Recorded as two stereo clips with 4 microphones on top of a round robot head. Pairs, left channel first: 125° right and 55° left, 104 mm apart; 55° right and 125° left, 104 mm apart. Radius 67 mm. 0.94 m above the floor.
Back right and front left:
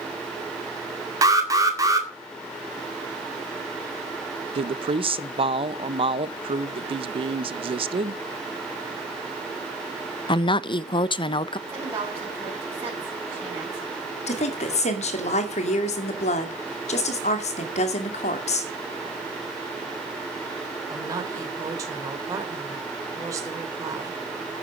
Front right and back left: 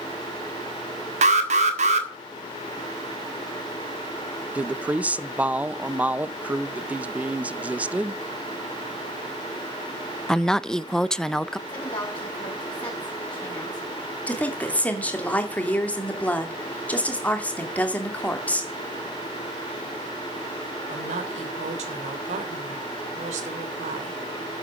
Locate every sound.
1.2 s an alarm: 115° left, 2 m
4.5 s a woman speaking: 50° left, 0.8 m
10.3 s a woman speaking: 140° right, 0.7 m
11.7 s a woman speaking: 10° right, 4.5 m
14.3 s a woman speaking: 135° right, 2.5 m
20.9 s a woman speaking: 120° left, 3.5 m